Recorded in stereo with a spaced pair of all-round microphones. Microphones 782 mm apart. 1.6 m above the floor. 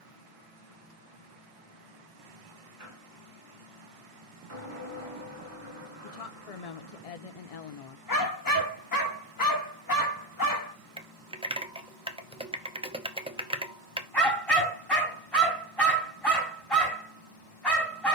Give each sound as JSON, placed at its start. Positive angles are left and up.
{"t": 2.8, "sound": "a squeak", "side_deg": -40, "distance_m": 1.9}
{"t": 6.0, "sound": "a woman speaking", "side_deg": 55, "distance_m": 0.6}
{"t": 8.1, "sound": "a dog barking", "side_deg": 25, "distance_m": 1.0}
{"t": 11.0, "sound": "typing on a keyboard", "side_deg": -10, "distance_m": 0.6}
{"t": 14.1, "sound": "a dog barking", "side_deg": 0, "distance_m": 3.5}